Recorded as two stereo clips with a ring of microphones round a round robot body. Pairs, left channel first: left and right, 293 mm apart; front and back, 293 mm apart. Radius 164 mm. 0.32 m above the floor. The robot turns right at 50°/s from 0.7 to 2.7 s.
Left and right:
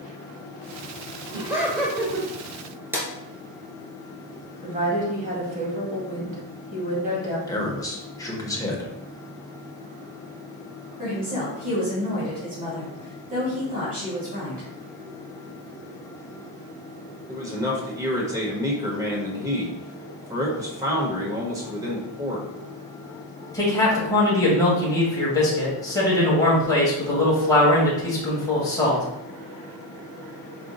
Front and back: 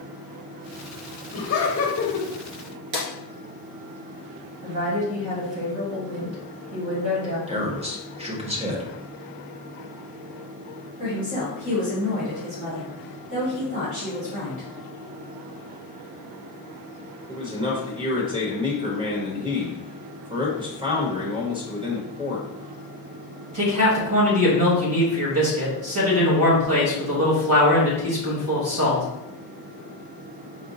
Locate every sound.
1.3 s laughter: 30° right, 1.3 m; by 2.3 s 20° left, 1.3 m
2.9 s a drawer: 175° right, 1.7 m
4.6 s a woman speaking: 150° right, 1.9 m
7.5 s a man speaking: 150° left, 0.9 m
11.0 s a woman speaking: 145° right, 2.0 m
17.3 s a man speaking: 145° right, 1.0 m
23.5 s a man speaking: 165° left, 1.7 m